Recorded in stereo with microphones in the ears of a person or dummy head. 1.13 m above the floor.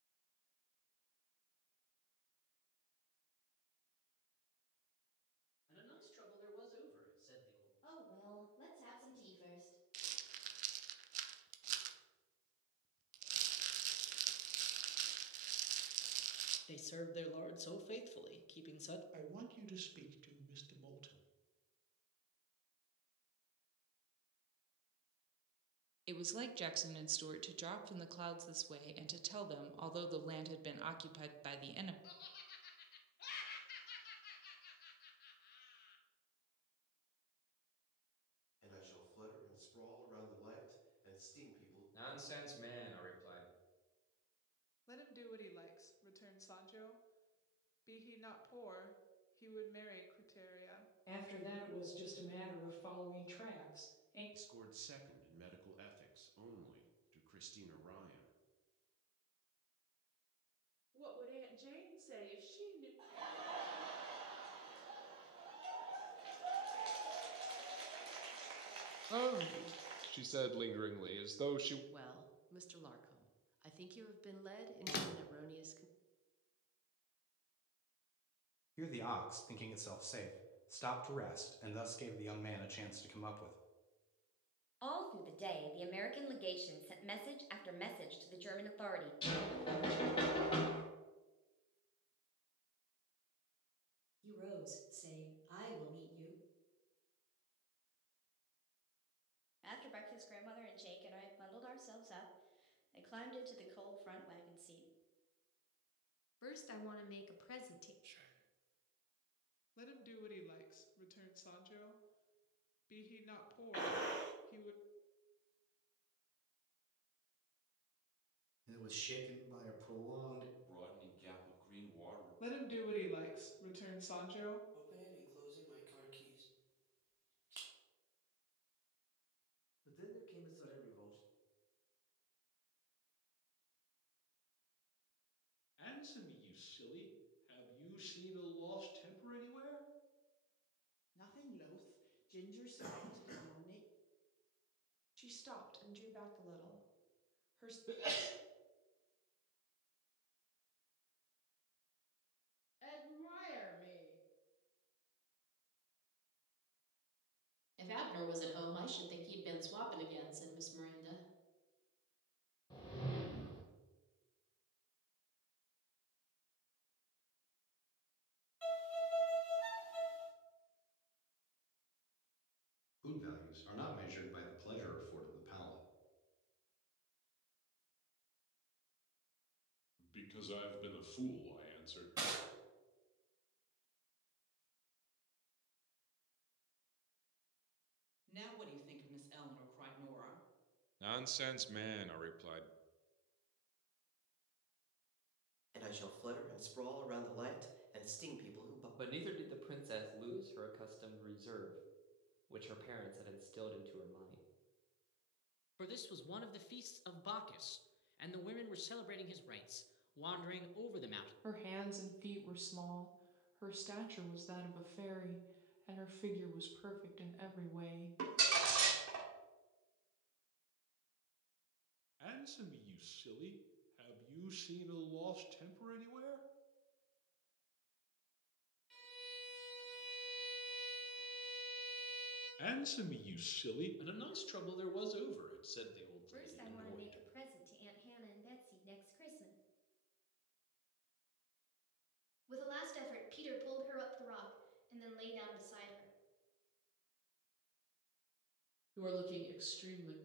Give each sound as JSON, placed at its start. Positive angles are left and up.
{"t": 5.7, "sound": "a man speaking", "side_deg": 40, "distance_m": 3.5}
{"t": 7.8, "sound": "a woman speaking", "side_deg": 30, "distance_m": 1.7}
{"t": 9.9, "sound": "a rattle", "side_deg": -40, "distance_m": 0.6}
{"t": 16.7, "sound": "a man speaking", "side_deg": 35, "distance_m": 0.7}
{"t": 19.1, "sound": "a man speaking", "side_deg": -45, "distance_m": 1.2}
{"t": 26.1, "sound": "a woman speaking", "side_deg": -30, "distance_m": 0.7}
{"t": 32.0, "sound": "laughter", "side_deg": 55, "distance_m": 0.6}
{"t": 38.6, "sound": "a man speaking", "side_deg": 70, "distance_m": 3.0}
{"t": 41.9, "sound": "a man speaking", "side_deg": 20, "distance_m": 1.8}
{"t": 44.9, "sound": "a woman speaking", "side_deg": 20, "distance_m": 0.9}
{"t": 51.1, "sound": "a woman speaking", "side_deg": 20, "distance_m": 2.0}
{"t": 54.3, "sound": "a man speaking", "side_deg": -70, "distance_m": 0.7}
{"t": 60.9, "sound": "a woman speaking", "side_deg": -45, "distance_m": 1.9}
{"t": 63.0, "sound": "laughter", "side_deg": -30, "distance_m": 1.4}
{"t": 69.1, "sound": "a man speaking", "side_deg": -25, "distance_m": 0.5}
{"t": 71.9, "sound": "a woman speaking", "side_deg": -10, "distance_m": 0.8}
{"t": 74.9, "sound": "a door slam", "side_deg": 55, "distance_m": 0.8}
{"t": 78.8, "sound": "a man speaking", "side_deg": 10, "distance_m": 0.8}
{"t": 84.8, "sound": "a woman speaking", "side_deg": 10, "distance_m": 1.1}
{"t": 89.2, "sound": "knocking", "side_deg": 30, "distance_m": 1.4}
{"t": 94.2, "sound": "a woman speaking", "side_deg": -60, "distance_m": 1.7}
{"t": 99.6, "sound": "a woman speaking", "side_deg": 0, "distance_m": 1.3}
{"t": 106.4, "sound": "a woman speaking", "side_deg": 75, "distance_m": 0.7}
{"t": 108.0, "sound": "whispering", "side_deg": -50, "distance_m": 0.6}
{"t": 109.8, "sound": "a woman speaking", "side_deg": 45, "distance_m": 0.6}
{"t": 113.7, "sound": "a gunshot", "side_deg": 40, "distance_m": 2.5}
{"t": 118.7, "sound": "a man speaking", "side_deg": -65, "distance_m": 3.0}
{"t": 120.5, "sound": "a man speaking", "side_deg": 10, "distance_m": 2.0}
{"t": 122.4, "sound": "a woman speaking", "side_deg": 35, "distance_m": 1.3}
{"t": 124.7, "sound": "keys jangling", "side_deg": -15, "distance_m": 1.5}
{"t": 129.8, "sound": "a man speaking", "side_deg": 65, "distance_m": 1.4}
{"t": 135.8, "sound": "a man speaking", "side_deg": 65, "distance_m": 1.5}
{"t": 141.2, "sound": "a woman speaking", "side_deg": 45, "distance_m": 1.1}
{"t": 142.8, "sound": "a cough", "side_deg": 40, "distance_m": 1.3}
{"t": 145.2, "sound": "a woman speaking", "side_deg": 0, "distance_m": 1.8}
{"t": 147.9, "sound": "a sneeze", "side_deg": -15, "distance_m": 1.4}
{"t": 152.8, "sound": "a woman speaking", "side_deg": 30, "distance_m": 0.8}
{"t": 157.8, "sound": "a woman speaking", "side_deg": -65, "distance_m": 2.5}
{"t": 162.7, "sound": "a whoosh", "side_deg": 25, "distance_m": 1.4}
{"t": 168.6, "sound": "a violin", "side_deg": 10, "distance_m": 1.1}
{"t": 173.0, "sound": "a man speaking", "side_deg": 75, "distance_m": 1.7}
{"t": 180.0, "sound": "a man speaking", "side_deg": 30, "distance_m": 1.1}
{"t": 182.2, "sound": "crushing", "side_deg": -15, "distance_m": 2.0}
{"t": 188.3, "sound": "a woman speaking", "side_deg": -40, "distance_m": 1.9}
{"t": 191.0, "sound": "a man speaking", "side_deg": -45, "distance_m": 0.5}
{"t": 195.7, "sound": "a man speaking", "side_deg": -10, "distance_m": 1.7}
{"t": 199.0, "sound": "a man speaking", "side_deg": -25, "distance_m": 0.8}
{"t": 205.8, "sound": "a man speaking", "side_deg": 55, "distance_m": 0.6}
{"t": 211.4, "sound": "a woman speaking", "side_deg": -15, "distance_m": 0.9}
{"t": 218.2, "sound": "crumpling", "side_deg": -80, "distance_m": 2.0}
{"t": 222.2, "sound": "a man speaking", "side_deg": -75, "distance_m": 0.6}
{"t": 228.9, "sound": "a violin", "side_deg": 0, "distance_m": 1.4}
{"t": 232.6, "sound": "a man speaking", "side_deg": 40, "distance_m": 0.6}
{"t": 234.0, "sound": "a man speaking", "side_deg": 30, "distance_m": 0.9}
{"t": 236.3, "sound": "a woman speaking", "side_deg": 15, "distance_m": 1.1}
{"t": 242.5, "sound": "a woman speaking", "side_deg": -40, "distance_m": 3.0}
{"t": 249.0, "sound": "a woman speaking", "side_deg": -10, "distance_m": 1.2}